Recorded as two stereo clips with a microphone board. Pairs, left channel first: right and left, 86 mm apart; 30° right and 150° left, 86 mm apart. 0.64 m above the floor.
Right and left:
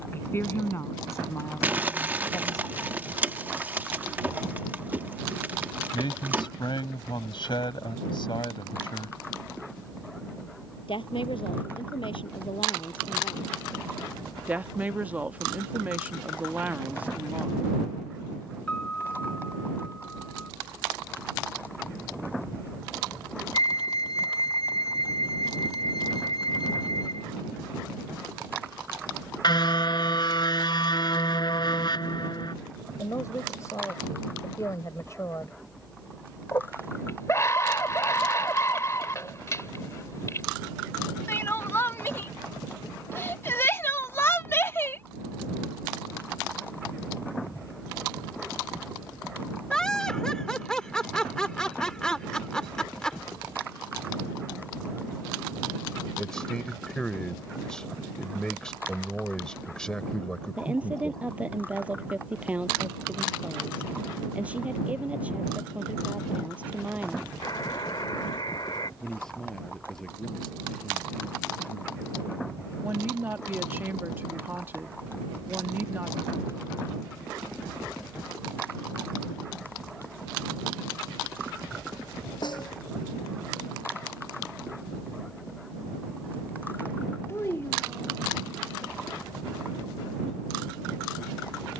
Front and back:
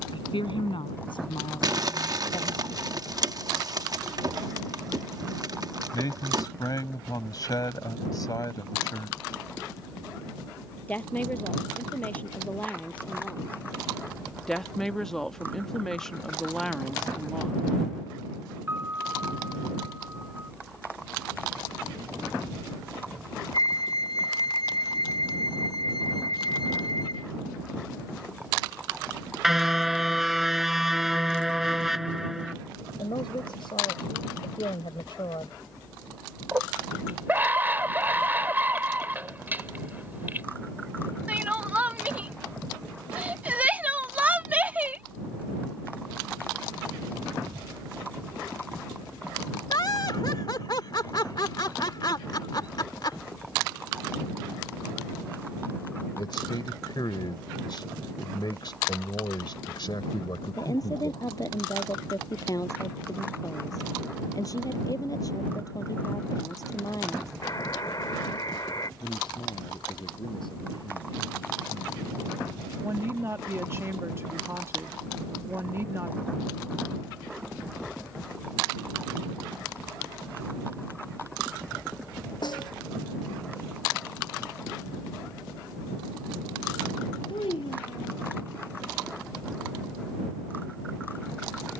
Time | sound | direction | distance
0.1 | a woman speaking | 30° right | ?
1.6 | crumpling | 155° left | ?
5.9 | a man speaking | 70° right | ?
10.9 | a woman speaking | 100° right | ?
14.5 | a woman speaking | 45° left | ?
18.7 | a piano | 160° right | ?
23.5 | a flute | 60° right | ?
29.4 | a car horn | 125° right | ?
33.0 | a woman speaking | 40° right | ?
36.5 | a scream | 145° right | ?
41.3 | crying | 145° right | ?
49.7 | laughter | 10° right | ?
56.2 | a man speaking | 10° right | ?
60.6 | a woman speaking | 15° left | ?
67.4 | a buzzer | 65° right | ?
69.0 | a man speaking | 5° right | ?
72.8 | a woman speaking | 135° left | ?
82.4 | a snare drum | 60° right | ?
87.3 | a child speaking | 30° right | ?